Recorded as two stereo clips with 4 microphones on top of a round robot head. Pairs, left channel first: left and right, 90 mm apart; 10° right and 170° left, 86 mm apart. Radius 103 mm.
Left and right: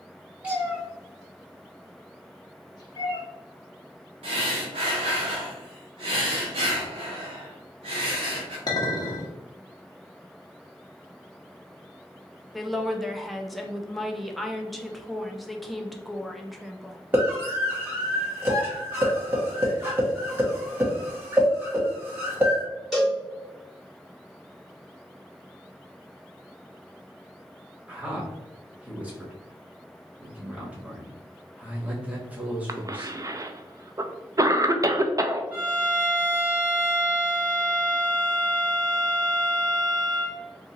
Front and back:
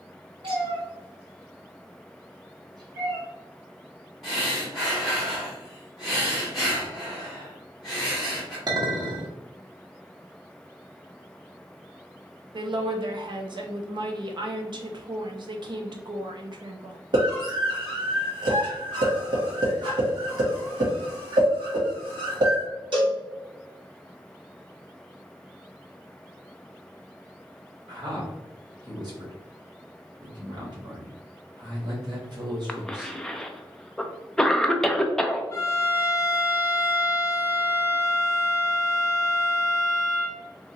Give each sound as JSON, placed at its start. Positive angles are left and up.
{"t": 0.4, "sound": "a cat meowing", "azimuth_deg": -165, "distance_m": 1.3}
{"t": 4.2, "sound": "breathing", "azimuth_deg": -100, "distance_m": 0.9}
{"t": 8.7, "sound": "a clink", "azimuth_deg": 135, "distance_m": 1.0}
{"t": 12.5, "sound": "a woman speaking", "azimuth_deg": 180, "distance_m": 0.8}
{"t": 17.1, "sound": "a scream", "azimuth_deg": -160, "distance_m": 1.2}
{"t": 22.9, "sound": "a cowbell", "azimuth_deg": 175, "distance_m": 1.8}
{"t": 27.9, "sound": "a man speaking", "azimuth_deg": -165, "distance_m": 1.8}
{"t": 32.7, "sound": "a cough", "azimuth_deg": -90, "distance_m": 0.5}
{"t": 35.5, "sound": "a violin", "azimuth_deg": -30, "distance_m": 1.1}